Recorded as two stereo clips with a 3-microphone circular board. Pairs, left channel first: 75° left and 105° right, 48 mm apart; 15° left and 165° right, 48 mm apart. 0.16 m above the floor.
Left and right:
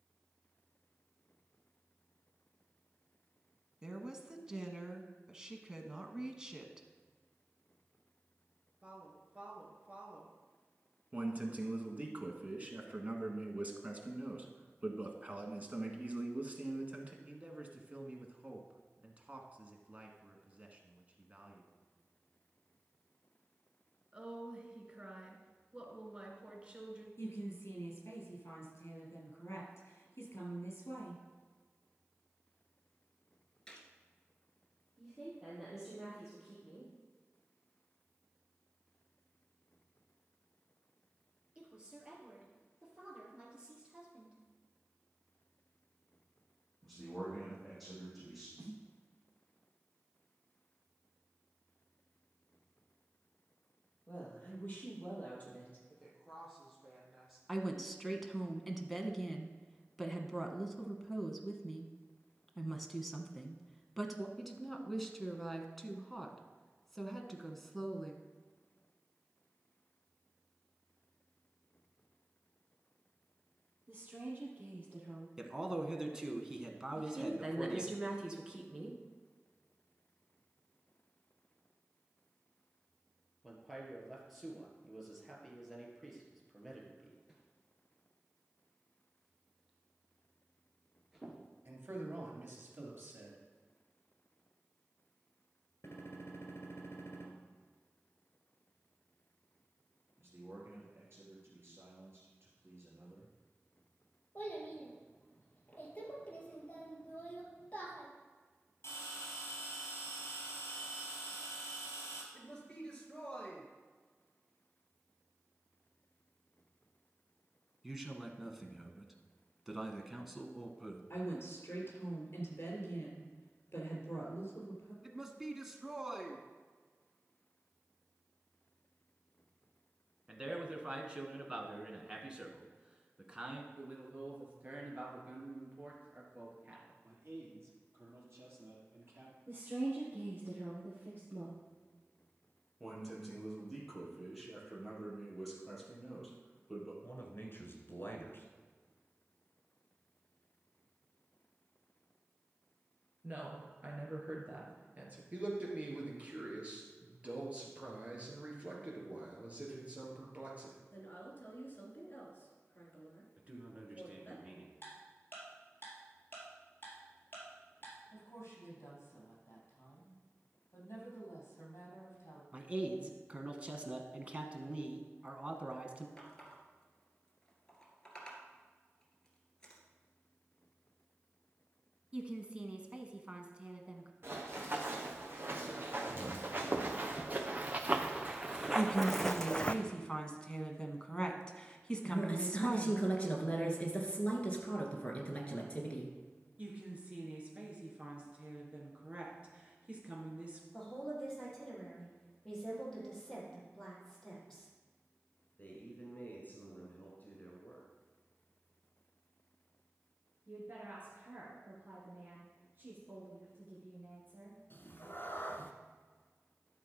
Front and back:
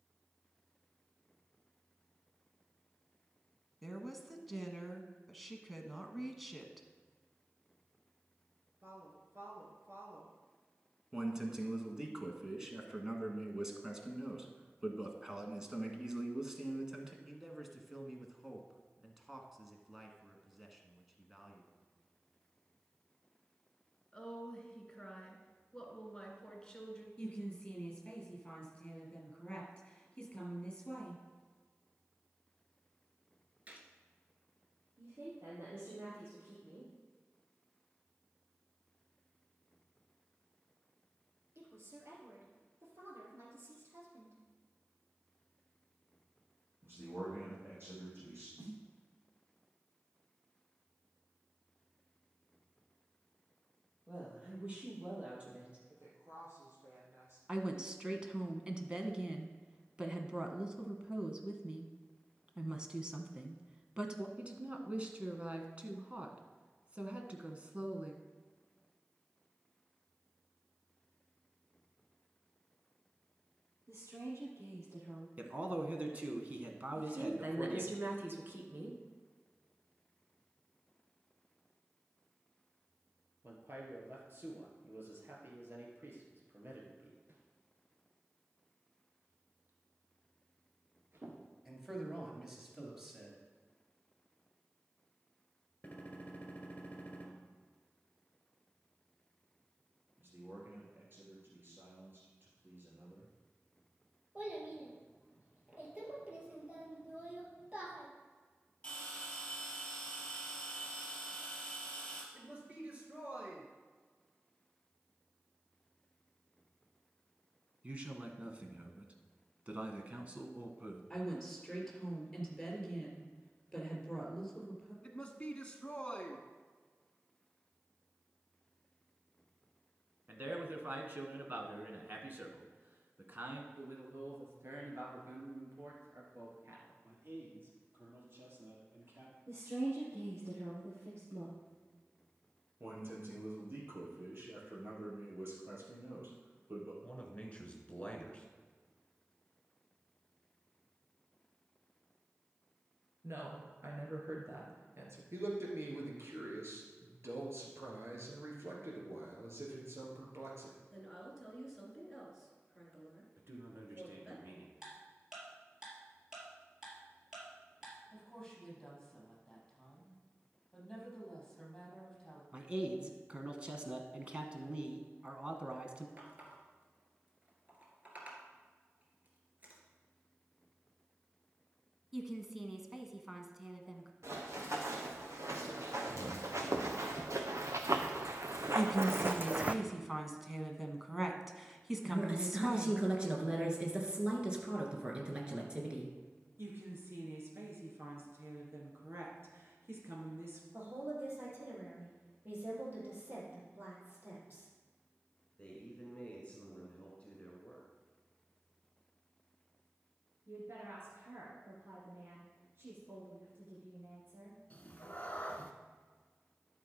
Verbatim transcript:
There was the dinner, but she could not reach it. Follow, follow, follow. One tempting little decoy fish after another may whisk past her nose. Would both palate and stomach easily withstand the temptation? He endeavors to fill me with hope, and talks as if life were a possession which he valued. Oh, he cried, what will my poor children... You can see in his face he finds the tale of them correct. He's coming this way. You think, then, that Mister Matthews will keep me? It was Sir Edward, the father of my deceased husband. Was the organ of Exeter to be seen? Well, I wish you well out of it. But the cross is fantastic. I went straight home and to bed again, but had brought little repose with me. I must do something, but well, he did not wish to arrive too hot, so had to go slowly. The stranger gazed at her. Yet although hitherto he had bowed his head before... Then that Mister Matthews will keep me? When Pyro left Suwa, he was as happy as any priest was permitted to be. And further on, Missus Phillips said, Is the organ of Exeter to be silenced to please another? Hola, mira. Estamos presentando a los pájaros. It must be destroyed. You shall lack nothing, Herbert. Did either counsel or both? I went straight home and to bed again, but had brought little repose. It must be destroyed. And there, with her five children about her in a happy circle, the kind who will go with turn about her gun port are both happy. My aides, Colonel Chestnut and Captain. The stranger gazed at her with a fixed look. One tempting little decoy fish after another may whisk past her nose, but but one of nature's blighters. No, I never heard that answer. He looked at me with a curious, dull surprise and reflected a while as if in some perplexity. Then I'll tell you something else, cried the lawyer. I do not understand your meaning. Of course she had done so at that time, but nevertheless her manner of telling... My aides, Colonel Chestnut and Captain Lee, are authorized to... You can see in his face he finds the tale of them... You can see in his face he finds the tale of them correct. He's come... Her astonishing collection of letters is the slightest product of her intellectual activity. You can see in his face he finds the tale of them correct. He's coming this... The whole of this itinerary resembled a descent of black steps. They even made some of them help do their work. You had better ask her, replied the man. She is old enough to give you an answer.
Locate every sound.
3.8 s a woman speaking: 65° right, 1.0 m
8.8 s a woman speaking: 165° right, 2 m
11.1 s a man speaking: 95° right, 1.4 m
17.2 s a man speaking: 75° right, 1.4 m
24.1 s a woman speaking: 55° right, 2.5 m
27.2 s a woman speaking: 85° left, 3 m
33.7 s a gunshot: 145° left, 1.7 m
35.0 s a woman speaking: 165° left, 3.5 m
41.5 s a woman speaking: 175° right, 3 m
46.8 s a man speaking: 155° left, 5 m
48.6 s a snare drum: 145° right, 2.5 m
54.1 s a woman speaking: 130° left, 5 m
55.9 s a woman speaking: 160° left, 4 m
57.5 s a woman speaking: 160° left, 1.0 m
64.4 s a woman speaking: 155° left, 1.2 m
73.9 s a woman speaking: 160° right, 3.5 m
75.4 s a man speaking: 175° right, 1.2 m
77.0 s a woman speaking: 175° right, 1.8 m
83.4 s a man speaking: 165° left, 2.5 m
87.3 s a whoosh: 170° left, 1.8 m
91.7 s a man speaking: 80° right, 2.5 m
95.8 s a gunshot: 80° left, 2 m
100.2 s a man speaking: 125° right, 3 m
104.3 s a child speaking: 130° left, 3.5 m
108.8 s a bell: 90° left, 3 m
112.3 s a man speaking: 140° left, 3 m
117.8 s a man speaking: 170° left, 1.3 m
121.1 s a woman speaking: 105° left, 3.5 m
125.0 s a man speaking: 35° right, 1.2 m
130.3 s a man speaking: 170° right, 1.4 m
133.8 s a man speaking: 160° right, 3 m
137.0 s a man speaking: 135° right, 3.5 m
139.5 s a woman speaking: 150° right, 3 m
142.8 s a man speaking: 160° left, 3.5 m
147.0 s a man speaking: 75° left, 1.9 m
153.2 s a woman speaking: 160° right, 3 m
155.3 s a man speaking: 165° right, 3 m
160.9 s a woman speaking: 115° left, 2.5 m
163.4 s a man speaking: 160° right, 2 m
164.8 s ticking: 115° left, 3.5 m
168.1 s a woman speaking: 95° left, 4.5 m
172.5 s a man speaking: 130° right, 1.1 m
176.2 s a running tap: 145° left, 2 m
182.1 s a woman speaking: 85° right, 1.1 m
184.2 s running footsteps: 150° right, 3 m; by 189.8 s 135° left, 0.7 m
188.8 s a woman speaking: 110° left, 1.1 m
192.0 s a woman speaking: 130° left, 2 m
196.6 s a woman speaking: 165° right, 3 m
200.7 s a woman speaking: 150° left, 4.5 m
205.6 s a man speaking: 65° left, 1.9 m
210.5 s a woman speaking: 140° right, 2.5 m
214.7 s a cat meowing: 60° left, 1.0 m